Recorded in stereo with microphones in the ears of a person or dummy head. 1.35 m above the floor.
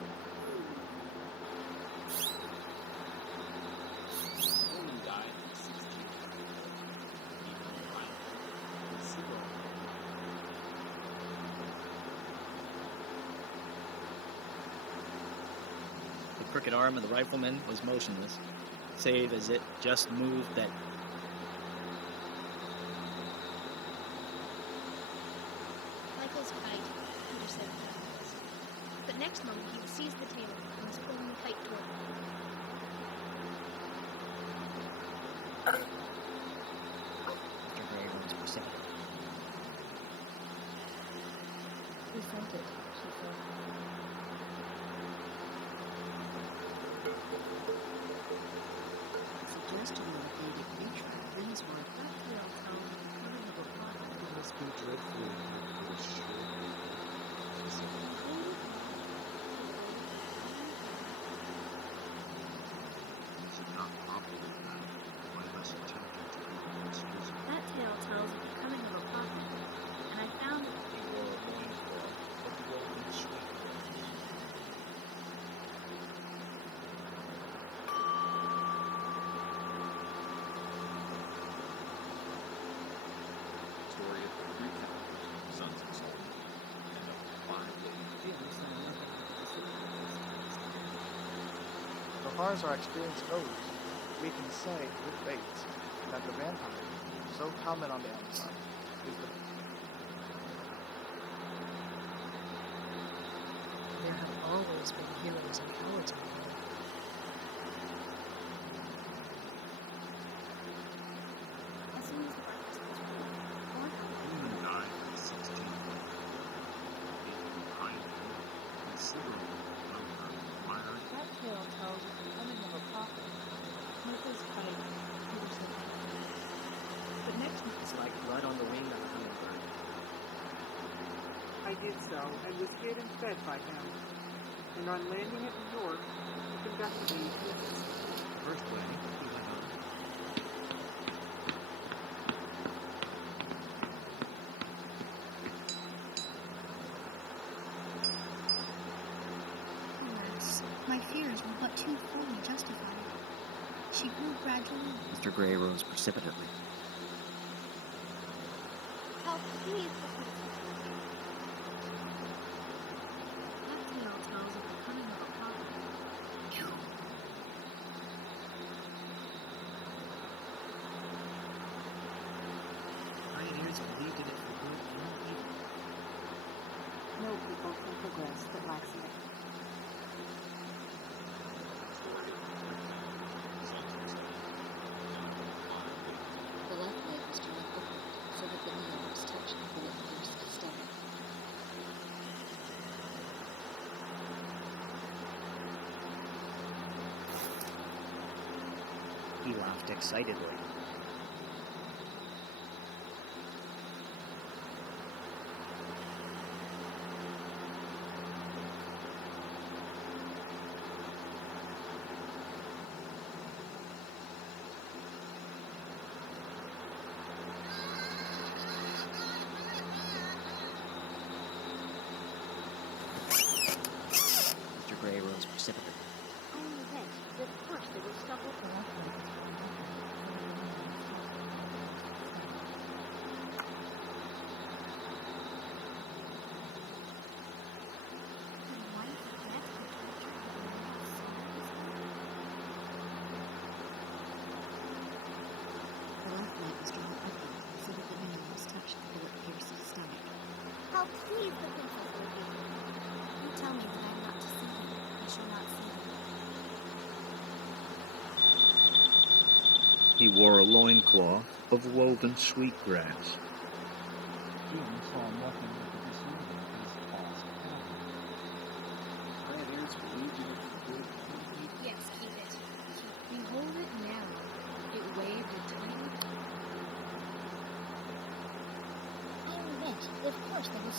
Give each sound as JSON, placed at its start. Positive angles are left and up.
{"t": 0.4, "sound": "a child speaking", "side_deg": -80}
{"t": 2.1, "sound": "a siren", "side_deg": -85}
{"t": 4.7, "sound": "a man speaking", "side_deg": 30}
{"t": 16.4, "sound": "a man speaking", "side_deg": -60}
{"t": 26.2, "sound": "a woman speaking", "side_deg": 65}
{"t": 35.7, "sound": "a baby crying", "side_deg": 20}
{"t": 37.6, "sound": "a man speaking", "side_deg": -50}
{"t": 42.1, "sound": "a woman speaking", "side_deg": -25}
{"t": 46.6, "sound": "dishes clattering", "side_deg": -70}
{"t": 49.4, "sound": "a woman speaking", "side_deg": -75}
{"t": 52.0, "sound": "a woman speaking", "side_deg": -70}
{"t": 54.2, "sound": "a man speaking", "side_deg": -55}
{"t": 58.0, "sound": "a woman speaking", "side_deg": -60}
{"t": 63.3, "sound": "a man speaking", "side_deg": -85}
{"t": 67.5, "sound": "a woman speaking", "side_deg": -65}
{"t": 70.9, "sound": "a man speaking", "side_deg": -40}
{"t": 77.9, "sound": "a bell", "side_deg": 50}
{"t": 83.9, "sound": "a man speaking", "side_deg": 60}
{"t": 88.2, "sound": "a man speaking", "side_deg": -70}
{"t": 92.2, "sound": "a man speaking", "side_deg": 0}
{"t": 98.3, "sound": "a whoosh", "side_deg": -50}
{"t": 104.0, "sound": "a woman speaking", "side_deg": -65}
{"t": 112.0, "sound": "a woman speaking", "side_deg": 60}
{"t": 114.2, "sound": "a man speaking", "side_deg": -85}
{"t": 121.1, "sound": "a woman speaking", "side_deg": -20}
{"t": 124.0, "sound": "a woman speaking", "side_deg": 70}
{"t": 127.8, "sound": "a man speaking", "side_deg": 85}
{"t": 131.6, "sound": "a woman speaking", "side_deg": 10}
{"t": 136.8, "sound": "boiling", "side_deg": -50}
{"t": 138.3, "sound": "a man speaking", "side_deg": -55}
{"t": 140.4, "sound": "running footsteps", "side_deg": -60}
{"t": 145.7, "sound": "tapping", "side_deg": -55}
{"t": 150.0, "sound": "a woman speaking", "side_deg": -45}
{"t": 155.1, "sound": "a man speaking", "side_deg": -70}
{"t": 159.2, "sound": "a woman speaking", "side_deg": -5}
{"t": 163.7, "sound": "a woman speaking", "side_deg": -85}
{"t": 166.5, "sound": "whispering", "side_deg": -80}
{"t": 173.3, "sound": "a man speaking", "side_deg": -90}
{"t": 177.2, "sound": "a woman speaking", "side_deg": 10}
{"t": 181.9, "sound": "a man speaking", "side_deg": -80}
{"t": 186.7, "sound": "a woman speaking", "side_deg": -25}
{"t": 197.3, "sound": "a zipper", "side_deg": -70}
{"t": 199.4, "sound": "a man speaking", "side_deg": -50}
{"t": 217.6, "sound": "crying", "side_deg": -55}
{"t": 223.0, "sound": "a squeak", "side_deg": 40}
{"t": 224.8, "sound": "a man speaking", "side_deg": 65}
{"t": 226.5, "sound": "a woman speaking", "side_deg": -10}
{"t": 228.6, "sound": "a woman speaking", "side_deg": -50}
{"t": 233.6, "sound": "a splash", "side_deg": -10}
{"t": 238.7, "sound": "a woman speaking", "side_deg": -75}
{"t": 246.2, "sound": "a woman speaking", "side_deg": -40}
{"t": 250.9, "sound": "a woman speaking", "side_deg": 45}
{"t": 253.4, "sound": "a woman speaking", "side_deg": 80}
{"t": 258.4, "sound": "an alarm", "side_deg": 10}
{"t": 260.2, "sound": "a man speaking", "side_deg": -50}
{"t": 264.7, "sound": "a man speaking", "side_deg": -30}
{"t": 269.4, "sound": "a man speaking", "side_deg": 25}
{"t": 271.8, "sound": "a woman speaking", "side_deg": -50}
{"t": 273.3, "sound": "a woman speaking", "side_deg": -50}
{"t": 276.2, "sound": "a finger snap", "side_deg": -25}
{"t": 279.5, "sound": "a woman speaking", "side_deg": -25}